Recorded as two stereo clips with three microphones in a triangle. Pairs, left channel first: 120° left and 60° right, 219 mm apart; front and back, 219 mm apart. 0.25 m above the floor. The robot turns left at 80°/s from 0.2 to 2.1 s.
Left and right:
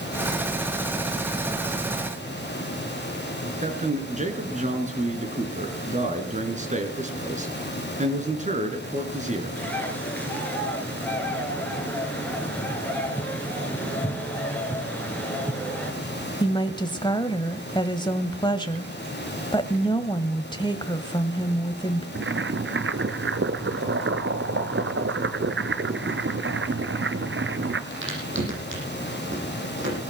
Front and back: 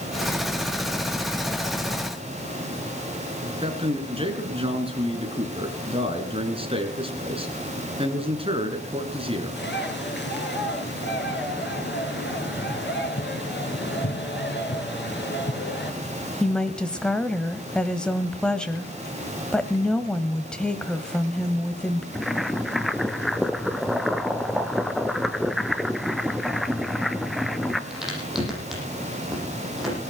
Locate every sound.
3.6 s a man speaking: 115° right, 4 m
9.6 s a bird: 35° left, 4 m
16.4 s a woman speaking: 80° left, 1.1 m
22.1 s boiling: 90° right, 1.0 m
27.9 s a crack: 90° right, 9 m